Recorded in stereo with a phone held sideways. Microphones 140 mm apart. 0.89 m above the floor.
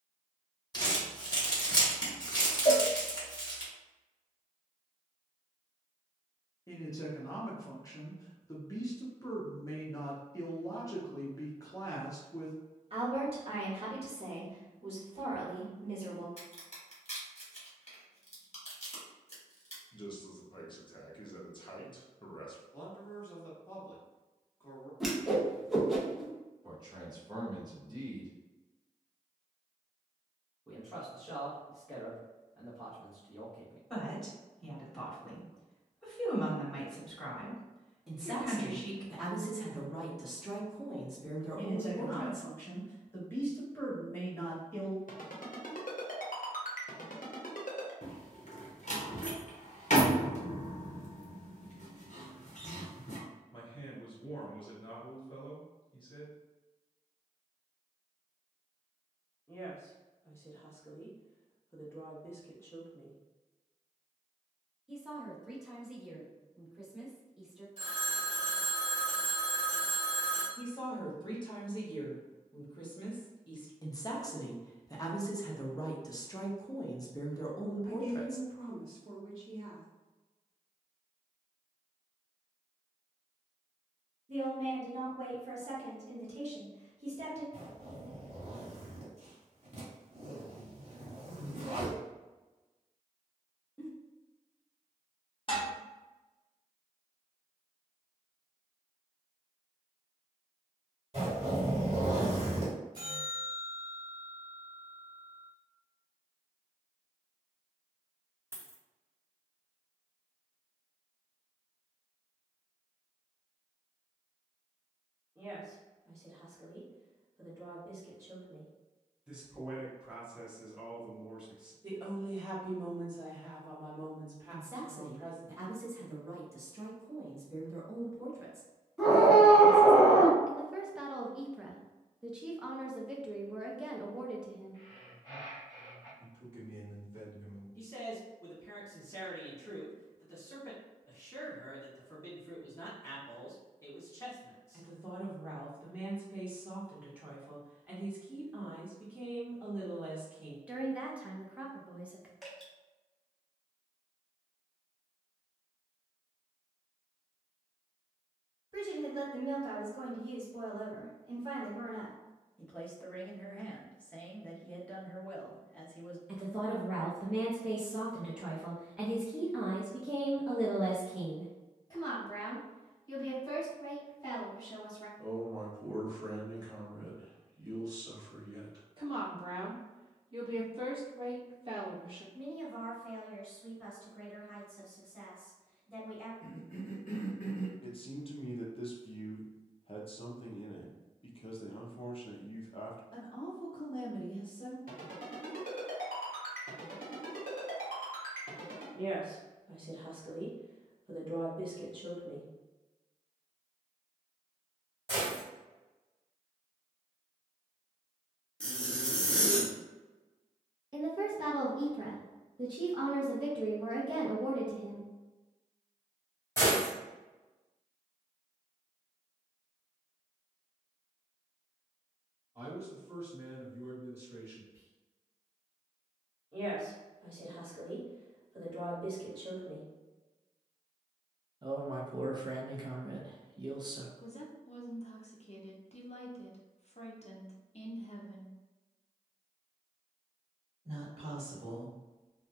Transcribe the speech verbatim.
In its economic function, the beast of burden may not illogically be classed with Albert, I am happy to say, was thoroughly miserable. Just as the Pike's attack is at its height, harass plunderers of the public. Cor- or transferments indeed. We entrust the shard, the scarab, and the parchments to your keeping. But, he added thoughtfully, a few among them might subscribe. In Saxony, chic, the Alices had the right to strike coins bearing their In own its economic function, the beast of burden may not ill... My hand was warm, was it not, old fellow? He said. Yes, I said huskily, for the dry biscuit choked me. He saw her three times a year, on Christmas, Easter... He saw her three times a year, on Christmas, Easter... In Saxony, the abbesses had the right to strike coins bearing their own portraits. I gave him a promise for which he hath. The old man did not wait for a second invitation. He stepped in... Yes, I said huskily, for the dry biscuit choked me. This poetic process is all the more successful. The only happy moments I have are my moments past. In Saxony, the abbesses had the right to strike coins bearing their own portraits. In the first battle of Ypres, the chief honors of victory were again awarded to him. He took him in and fed him and... He says, with apparent sincerity and truth, that the serpent assured her that the forbidden fruit was not apples, it was chestnuts. At the thought of Ralph, the man's face softened a trifle, and his keen eyes became a little less keen. During that time, the Cropper boys of... Bridget had let the milk I was going to use boil over, and finally burn up. He placed the ring in her hand, saying that he had done her will, as he was... At the thought of Ralph, the man's face softened a trifle, and his keen eyes became a little less keen. Come on, Brown. You'll be a first-rate fellow to show us right. Oh, my poor friend and comrade, you'll suffer yet. Come on, Brown. You'll be a first-rate fellow to show... Many of our failures sweep us to greater heights of success than we ever... It seemed to me that this view had something in it, because the unfortunate youth after... An awful calamity has suddenly... Yes, I said huskily, for the dry biscuit choked me. In the first battle of Ypres, the chief honors of victory were again awarded to him. I was the first man of your administration. Yes, I said huskily, for the dry biscuit choked me. Oh, my poor friend and comrade, you'll suffer. Cosette was intoxicated, delighted, frightened, in heaven. Not possible.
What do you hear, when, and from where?
0.7 s crumpling: 30° left (ahead or behind), 0.9 m
2.6 s a cowbell: 45° left (ahead or behind), 0.5 m
6.7 s a man speaking: 25° left (ahead or behind), 0.7 m
12.9 s a woman speaking: 45° right (ahead or behind), 1.4 m
16.4 s a crack: 50° left (ahead or behind), 0.9 m
19.9 s a man speaking: 35° left (ahead or behind), 0.6 m
22.7 s a man speaking: 15° left (ahead or behind), 0.8 m
25.0 s a whoosh: centre (ahead or behind), 0.6 m
26.6 s a man speaking: 30° right (ahead or behind), 1.0 m
30.7 s a man speaking: centre (ahead or behind), 0.8 m
33.9 s a woman speaking: 5° left (ahead or behind), 1.2 m
38.1 s a woman speaking: centre (ahead or behind), 0.9 m
41.6 s a man speaking: 15° left (ahead or behind), 1.2 m
45.1 s a ringtone: 70° left (ahead or behind), 0.6 m
48.0 s a door slam: 55° left (ahead or behind), 0.6 m
53.5 s a man speaking: 35° left (ahead or behind), 0.9 m
59.5 s a woman speaking: 20° left (ahead or behind), 0.8 m
64.9 s a woman speaking: 5° right (ahead or behind), 1.0 m
67.8 s a phone ringing: 45° right (ahead or behind), 1.4 m
70.6 s a woman speaking: 35° left (ahead or behind), 0.9 m
73.8 s a woman speaking: 25° left (ahead or behind), 0.6 m
77.8 s a woman speaking: 45° right (ahead or behind), 1.1 m
84.3 s a woman speaking: 55° right (ahead or behind), 1.1 m
87.5 s a zipper: 55° right (ahead or behind), 1.5 m
93.8 s a giggle: 15° left (ahead or behind), 0.8 m
95.5 s dishes clattering: 40° left (ahead or behind), 0.6 m
101.1 s a zipper: 45° right (ahead or behind), 1.4 m
102.9 s a bell: 35° right (ahead or behind), 1.5 m
108.5 s a dropped coin: 20° right (ahead or behind), 0.6 m
115.3 s a woman speaking: 20° right (ahead or behind), 1.1 m
119.3 s a man speaking: 5° right (ahead or behind), 0.8 m
121.8 s a woman speaking: 30° right (ahead or behind), 1.4 m
124.5 s a woman speaking: 20° right (ahead or behind), 0.7 m
129.0 s a scream: centre (ahead or behind), 0.9 m
130.5 s a woman speaking: 5° right (ahead or behind), 0.5 m
134.7 s breathing: 30° left (ahead or behind), 1.0 m
136.2 s a man speaking: 40° right (ahead or behind), 1.4 m
137.8 s a man speaking: 20° left (ahead or behind), 0.8 m
144.7 s a woman speaking: 10° right (ahead or behind), 1.0 m
150.7 s a woman speaking: 10° right (ahead or behind), 0.5 m
152.4 s dripping: centre (ahead or behind), 1.2 m
158.7 s a woman speaking: 35° right (ahead or behind), 1.6 m
162.6 s a man speaking: 10° left (ahead or behind), 0.8 m
166.3 s a woman speaking: 5° right (ahead or behind), 0.6 m
171.9 s a woman speaking: 25° left (ahead or behind), 1.2 m
175.2 s a man speaking: 25° right (ahead or behind), 1.0 m
179.0 s a woman speaking: 40° right (ahead or behind), 0.8 m
182.3 s a woman speaking: 10° left (ahead or behind), 1.3 m
186.4 s a cough: 50° left (ahead or behind), 0.8 m
187.8 s a man speaking: 40° left (ahead or behind), 0.5 m
193.1 s a woman speaking: 35° left (ahead or behind), 0.6 m
194.9 s a ringtone: 80° right, 1.0 m
198.9 s a woman speaking: 35° right (ahead or behind), 0.8 m
205.1 s a gunshot: 35° right (ahead or behind), 1.7 m
208.6 s a zipper: 10° left (ahead or behind), 0.6 m
210.9 s a woman speaking: 30° right (ahead or behind), 0.6 m
216.6 s a gunshot: 25° left (ahead or behind), 1.3 m
222.6 s a man speaking: 20° right (ahead or behind), 1.6 m
224.7 s whispering: 20° right (ahead or behind), 0.6 m
226.5 s a woman speaking: 35° right (ahead or behind), 1.6 m
231.6 s a man speaking: 30° right (ahead or behind), 0.6 m
234.2 s a woman speaking: 50° left (ahead or behind), 0.5 m
240.8 s a woman speaking: 50° right (ahead or behind), 1.2 m